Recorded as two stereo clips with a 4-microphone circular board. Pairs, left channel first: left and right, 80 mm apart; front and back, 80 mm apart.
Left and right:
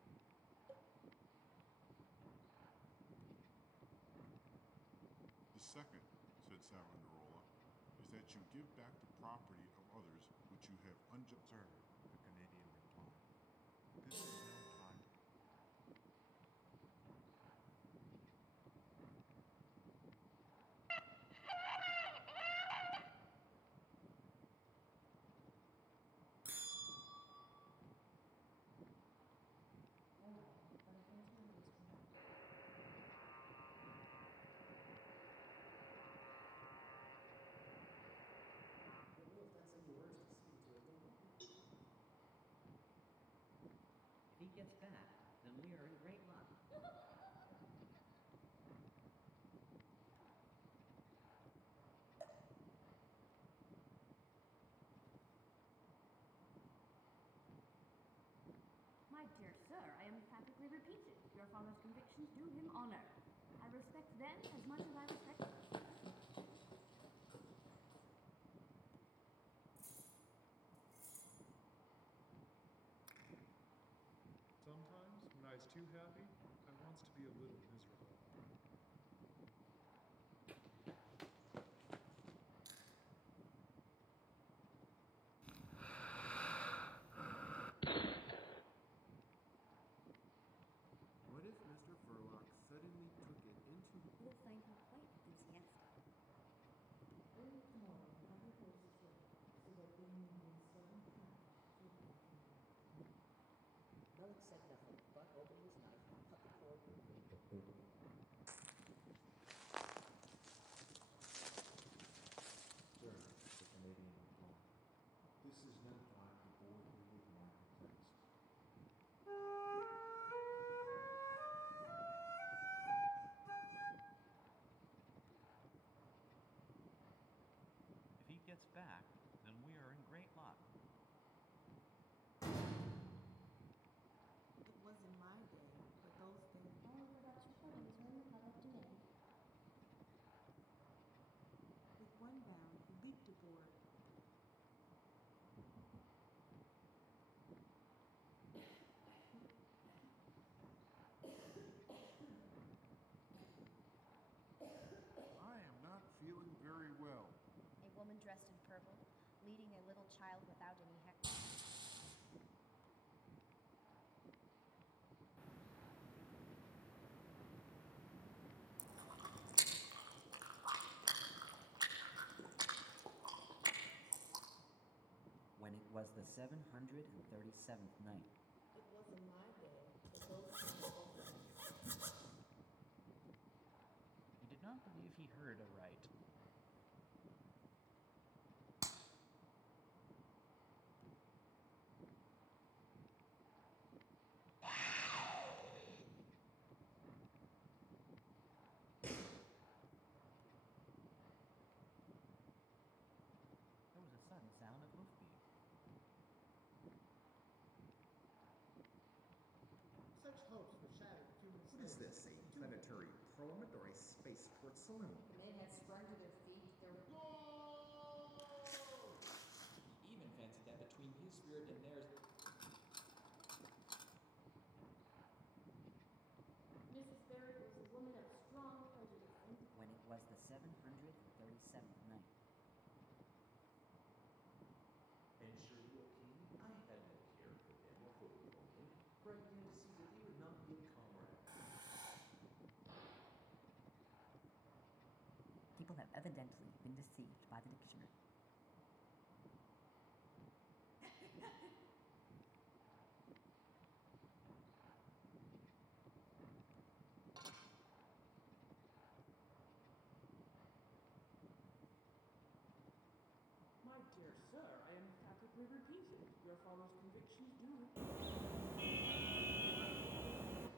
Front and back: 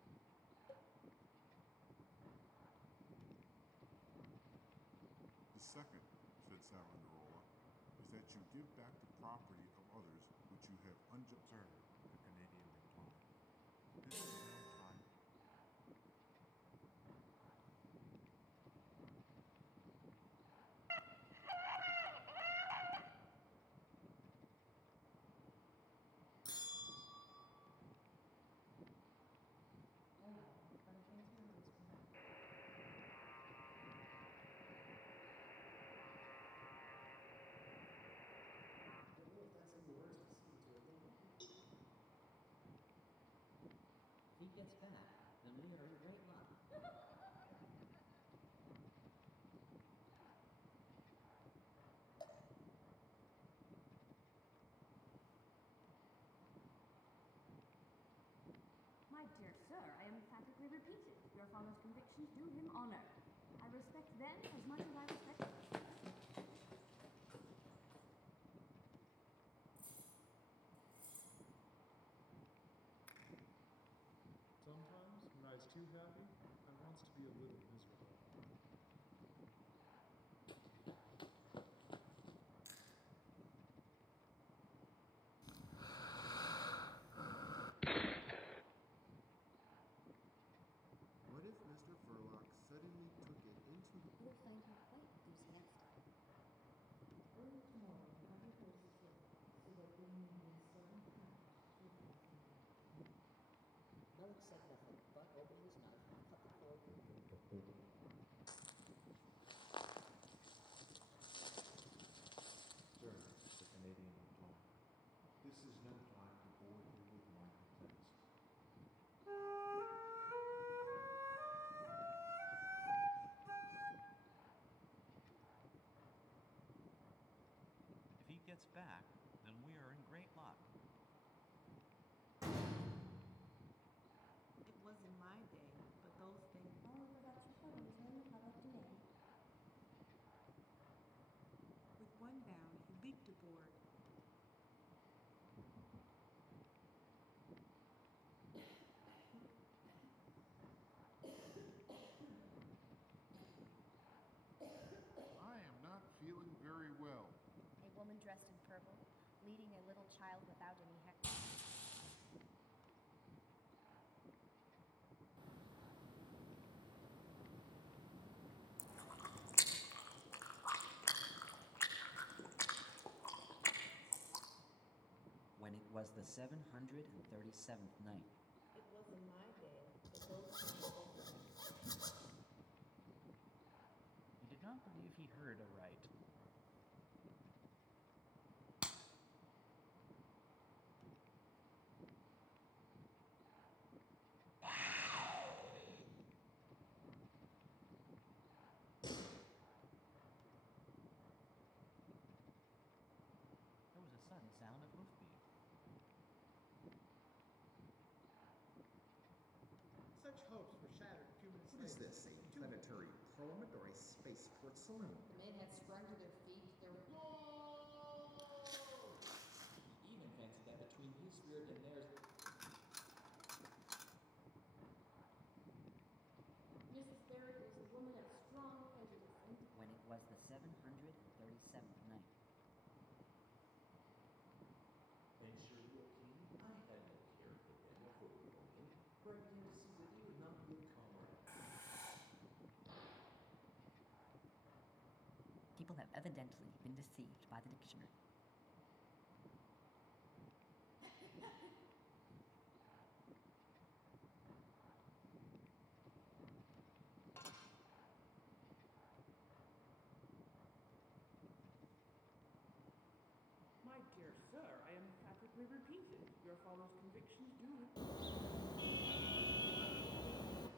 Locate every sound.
0.7 s a cowbell: 25° right, 1.1 m
5.5 s a man speaking: 170° right, 1.2 m
11.5 s a man speaking: 25° left, 1.4 m
14.1 s a chime: 90° left, 5.5 m
20.9 s a scream: 165° left, 1.4 m
26.4 s a bell: 25° right, 2.5 m
30.2 s a woman speaking: 80° right, 7 m
32.1 s a buzzer: 65° left, 3 m
39.1 s a man speaking: 150° right, 9 m
41.4 s a cowbell: 20° left, 5 m
44.3 s a man speaking: 15° right, 3.5 m
46.7 s laughter: 70° left, 3.5 m
52.2 s dripping: 25° right, 5 m
59.1 s a woman speaking: 35° right, 1.3 m
64.4 s running footsteps: 110° left, 2 m; by 68.0 s 75° left, 5 m
69.8 s keys jangling: straight behind, 7 m
73.1 s a finger snap: 75° right, 6 m
74.6 s a man speaking: 5° left, 3.5 m
80.5 s running footsteps: 20° right, 0.8 m; by 82.4 s 10° left, 1.8 m
82.7 s chewing: 125° right, 3.5 m
85.4 s breathing: 20° left, 0.8 m
87.8 s a gunshot: 80° left, 1.1 m
91.3 s a man speaking: 145° left, 1.9 m
94.2 s a woman speaking: 30° left, 3.5 m
97.3 s a woman speaking: 160° left, 6.5 m
104.1 s a man speaking: 35° right, 4.5 m
106.9 s laughter: 140° right, 2.5 m
108.5 s footsteps: 30° right, 0.8 m; by 113.7 s 10° left, 7 m
113.0 s a man speaking: 105° left, 5.5 m
119.3 s a flute: 135° left, 2.0 m
128.2 s a man speaking: 115° left, 1.0 m
132.4 s a door slam: 135° left, 9.5 m
134.7 s a woman speaking: 105° right, 1.9 m
136.8 s a woman speaking: 60° right, 5.5 m
142.0 s a woman speaking: 85° left, 2.5 m
145.6 s knocking: 135° right, 1.1 m
148.5 s a cough: 160° left, 7 m
155.4 s a man speaking: 125° right, 1.1 m
157.8 s a woman speaking: 140° left, 1.0 m
161.2 s frying: 70° right, 3.5 m
165.4 s a hiss: 165° left, 3.5 m
168.8 s chewing: 60° right, 3 m
175.6 s a man speaking: 110° right, 1.2 m
178.8 s a woman speaking: 75° left, 6 m
180.1 s a zipper: 30° right, 3 m
184.4 s a man speaking: 150° right, 1.0 m
188.8 s a clap: 110° right, 1.5 m
194.6 s a scream: 140° left, 1.4 m
199.0 s a door slam: 20° left, 3.5 m
203.9 s a man speaking: 70° right, 1.2 m
210.1 s a man speaking: 100° right, 3.5 m
211.7 s a man speaking: 140° left, 3.5 m
215.3 s a woman speaking: 145° left, 6.5 m
217.1 s a shout: 175° left, 5.5 m
218.4 s footsteps: 150° left, 2.5 m; by 219.8 s 130° left, 3 m
219.9 s a man speaking: 175° left, 6.5 m
222.2 s a dropped coin: 90° left, 0.6 m
226.9 s a woman speaking: 165° left, 8 m
229.7 s a man speaking: 125° right, 1.3 m
235.4 s a man speaking: 170° right, 8.5 m
241.5 s writing: 65° right, 5 m
242.8 s a gunshot: 140° right, 9 m
245.8 s a man speaking: 95° left, 1.1 m
251.0 s breathing: 150° right, 4.5 m
257.4 s dishes clattering: 60° right, 5 m
263.8 s a woman speaking: 115° left, 4 m
268.0 s a car horn: 30° right, 2.5 m